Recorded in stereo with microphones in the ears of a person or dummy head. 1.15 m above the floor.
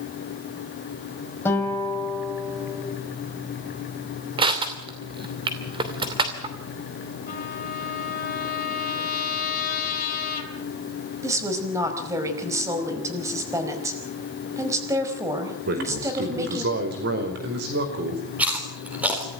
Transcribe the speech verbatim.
This was not very consoling to Missus Bennet, and therefore, Wait, instead of making his eyes round in his knuckles.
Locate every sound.
1.4 s a guitar: 10° left (ahead or behind), 5 m
4.4 s crushing: 25° right (ahead or behind), 2.5 m
7.3 s a trumpet: 55° left (ahead or behind), 4.5 m
11.2 s a woman speaking: 20° right (ahead or behind), 5 m
15.7 s a man speaking: 55° right (ahead or behind), 5 m
18.4 s chewing: 10° right (ahead or behind), 3.5 m